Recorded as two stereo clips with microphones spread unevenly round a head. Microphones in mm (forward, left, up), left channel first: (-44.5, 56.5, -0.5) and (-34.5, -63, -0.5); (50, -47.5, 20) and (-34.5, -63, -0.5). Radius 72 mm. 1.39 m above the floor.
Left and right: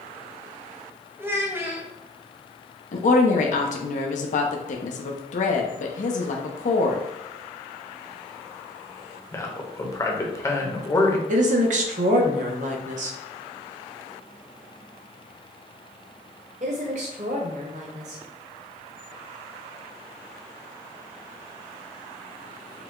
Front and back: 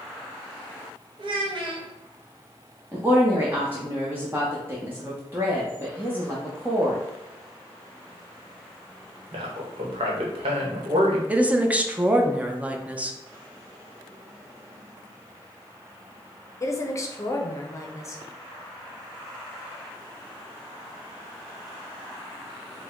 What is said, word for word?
An ordinary optic nerve is about the thickness of a thread, but his is like a cord. Now, a private pen working. It is an extraordinary likeness. It is an extraordinary likeness.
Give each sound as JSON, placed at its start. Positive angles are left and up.
{"t": 1.2, "sound": "a child speaking", "azimuth_deg": -150, "distance_m": 1.0}
{"t": 2.9, "sound": "a woman speaking", "azimuth_deg": 115, "distance_m": 0.7}
{"t": 9.3, "sound": "a man speaking", "azimuth_deg": 160, "distance_m": 1.0}
{"t": 11.3, "sound": "a woman speaking", "azimuth_deg": -95, "distance_m": 0.7}
{"t": 16.6, "sound": "a woman speaking", "azimuth_deg": -40, "distance_m": 0.7}